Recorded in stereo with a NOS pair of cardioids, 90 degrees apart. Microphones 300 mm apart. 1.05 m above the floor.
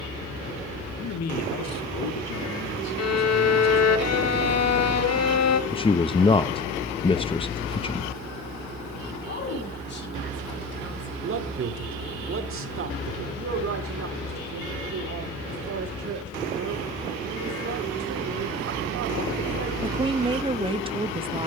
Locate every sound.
1.0 s a man speaking: 65° left, 3 m
3.0 s a violin: 60° left, 2.0 m
5.7 s a man speaking: 20° left, 0.8 m
9.3 s a woman speaking: 35° left, 8 m
11.2 s a man speaking: 45° right, 3 m
13.4 s a woman speaking: 50° right, 4 m
19.8 s a woman speaking: 20° right, 1.2 m